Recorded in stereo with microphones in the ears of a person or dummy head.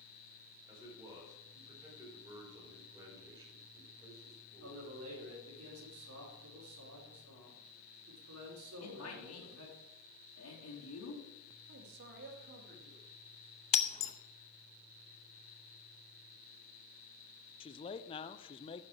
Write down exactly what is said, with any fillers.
As it was, he protected the birds on his plantation and the places full. A little later, it begins its soft little sawing song. It blends so in my name. And, and you? I'm sorry I've conquered you. She's late now. She's making.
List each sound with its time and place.
0.7 s a man speaking: 15° right (ahead or behind), 5 m
4.6 s a man speaking: 85° right, 4 m
8.8 s a man speaking: 75° left (ahead or behind), 2.5 m
11.7 s a man speaking: 60° right (ahead or behind), 2.0 m
13.7 s breaking glass: 35° left (ahead or behind), 0.6 m
17.6 s a man speaking: 30° left (ahead or behind), 0.6 m